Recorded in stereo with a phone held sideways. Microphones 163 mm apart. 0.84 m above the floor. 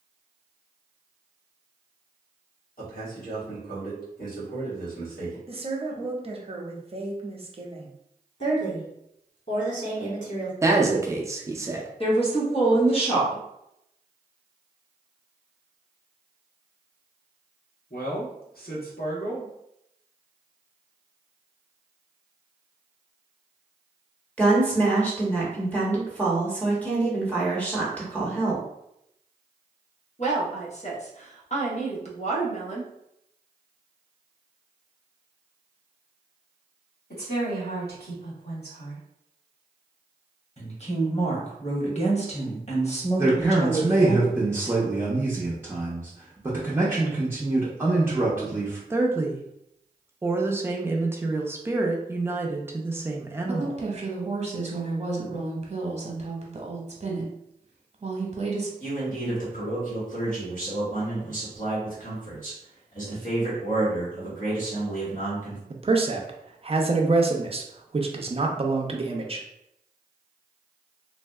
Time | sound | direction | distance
2.8 | a man speaking | 65° left (ahead or behind) | 1.7 m
5.5 | a woman speaking | 40° right (ahead or behind) | 0.7 m
8.4 | a woman speaking | 50° left (ahead or behind) | 1.5 m
10.6 | a man speaking | 20° right (ahead or behind) | 0.5 m
12.0 | a woman speaking | 35° left (ahead or behind) | 1.1 m
17.9 | a man speaking | 70° left (ahead or behind) | 1.0 m
24.4 | a woman speaking | 10° left (ahead or behind) | 1.1 m
30.2 | a woman speaking | 45° left (ahead or behind) | 0.9 m
37.1 | a woman speaking | 75° left (ahead or behind) | 1.7 m
40.6 | a woman speaking | 40° left (ahead or behind) | 1.0 m
43.2 | a man speaking | 15° right (ahead or behind) | 0.7 m
48.9 | a woman speaking | 15° right (ahead or behind) | 0.5 m
53.5 | a woman speaking | 45° right (ahead or behind) | 0.8 m
58.8 | a man speaking | 60° left (ahead or behind) | 1.9 m
65.7 | a man speaking | 40° right (ahead or behind) | 0.5 m